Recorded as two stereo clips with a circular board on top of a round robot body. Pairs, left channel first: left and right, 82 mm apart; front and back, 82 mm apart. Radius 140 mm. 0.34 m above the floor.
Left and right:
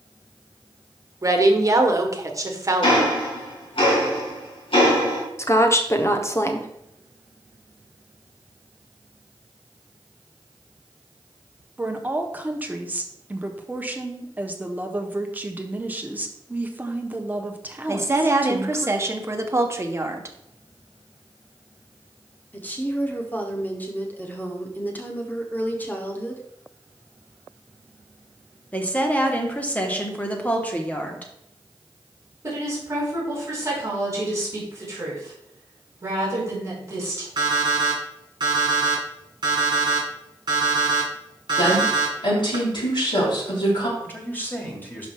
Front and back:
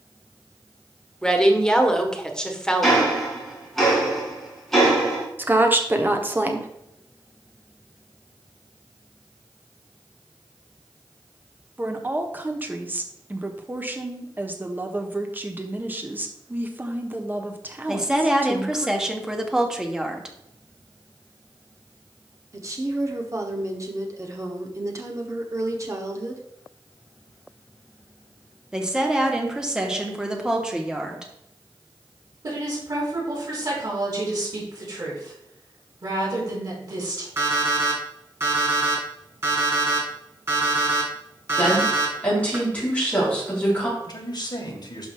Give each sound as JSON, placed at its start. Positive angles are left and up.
{"t": 1.2, "sound": "a woman speaking", "azimuth_deg": -75, "distance_m": 1.5}
{"t": 2.8, "sound": "ticking", "azimuth_deg": 85, "distance_m": 3.0}
{"t": 5.4, "sound": "a woman speaking", "azimuth_deg": 125, "distance_m": 1.3}
{"t": 11.8, "sound": "a woman speaking", "azimuth_deg": -140, "distance_m": 1.3}
{"t": 17.9, "sound": "a woman speaking", "azimuth_deg": -105, "distance_m": 1.3}
{"t": 22.5, "sound": "a woman speaking", "azimuth_deg": 150, "distance_m": 1.3}
{"t": 28.7, "sound": "a woman speaking", "azimuth_deg": 115, "distance_m": 1.4}
{"t": 32.4, "sound": "a woman speaking", "azimuth_deg": -140, "distance_m": 3.5}
{"t": 37.4, "sound": "an alarm clock", "azimuth_deg": -125, "distance_m": 3.0}
{"t": 41.6, "sound": "a woman speaking", "azimuth_deg": 70, "distance_m": 5.0}
{"t": 44.0, "sound": "a man speaking", "azimuth_deg": 25, "distance_m": 2.0}